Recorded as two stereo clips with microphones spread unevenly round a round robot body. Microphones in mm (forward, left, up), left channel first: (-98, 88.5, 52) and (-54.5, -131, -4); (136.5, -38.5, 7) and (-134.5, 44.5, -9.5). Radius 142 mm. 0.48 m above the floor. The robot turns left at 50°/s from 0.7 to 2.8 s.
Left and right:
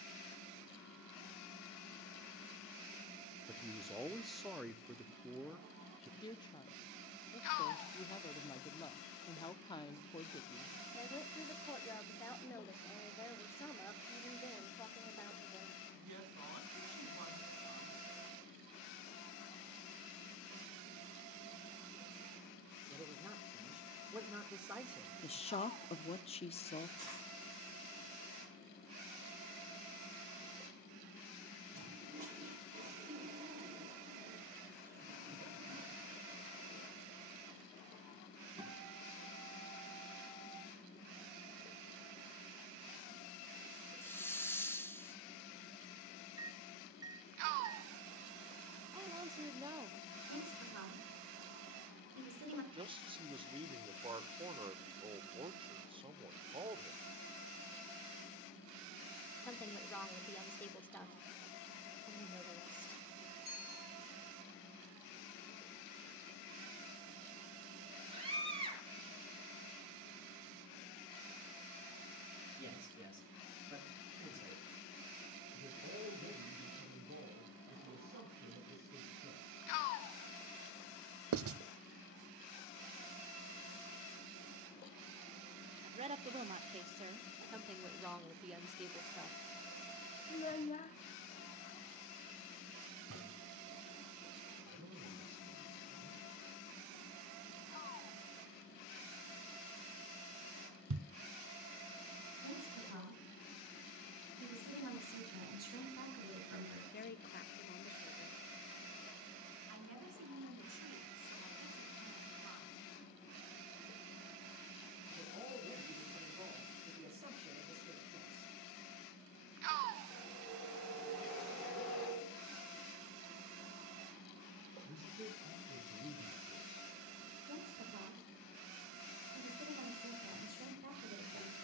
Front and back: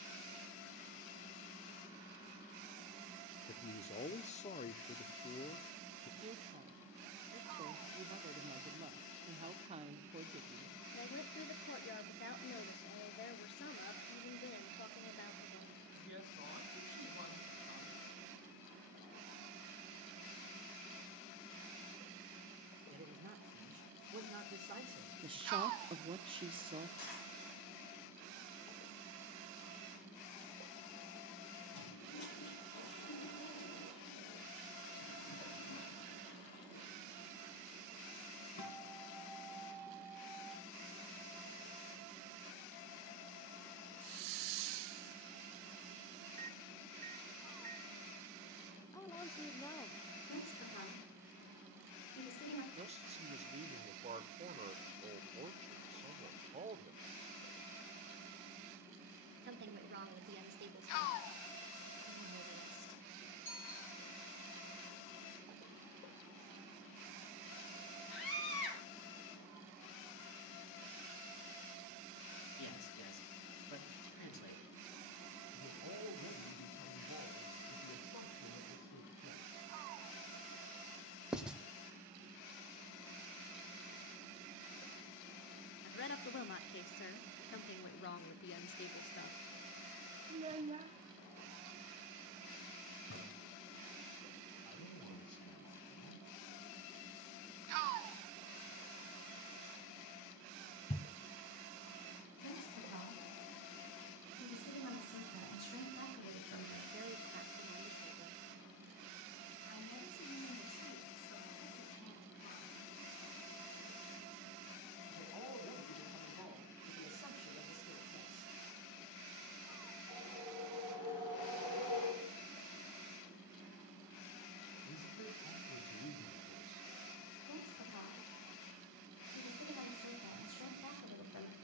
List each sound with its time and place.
3.5 s a man speaking: 30° right, 0.7 m
6.2 s a woman speaking: straight behind, 0.8 m
10.9 s a woman speaking: 10° left, 1.1 m
15.9 s a woman speaking: 70° right, 5 m
22.9 s a man speaking: 150° right, 1.6 m
25.2 s a woman speaking: 155° left, 0.7 m
27.0 s a dropped coin: 25° right, 6.5 m
31.7 s a toilet flushing: 25° right, 8.5 m
38.6 s a guitar: 5° right, 3.5 m
44.0 s a hiss: 175° right, 0.8 m
46.4 s a microwave: 140° right, 0.9 m
48.9 s a woman speaking: 90° right, 0.7 m
50.3 s a woman speaking: 80° right, 6 m
52.7 s a man speaking: 135° right, 1.2 m
59.4 s a woman speaking: 165° right, 1.7 m
63.5 s a bicycle bell: 25° right, 8 m
68.1 s a scream: 15° right, 3.5 m
72.6 s a man speaking: straight ahead, 5 m
75.5 s a man speaking: 35° right, 3 m
81.3 s writing: 110° right, 0.6 m
85.8 s a woman speaking: 50° right, 0.9 m
87.5 s a woman speaking: 15° right, 0.9 m
90.3 s a child speaking: 150° left, 0.7 m
93.1 s a crack: 70° right, 2.0 m
94.6 s a man speaking: 35° right, 10 m
100.9 s a thud: 85° right, 0.9 m
102.4 s a woman speaking: 60° right, 4 m
106.9 s a woman speaking: 140° left, 1.0 m
109.7 s a woman speaking: 80° right, 5 m
115.1 s a man speaking: 15° right, 5 m
120.1 s a whoosh: 40° right, 7.5 m
124.8 s a man speaking: 30° right, 4.5 m
127.5 s a woman speaking: 35° right, 3 m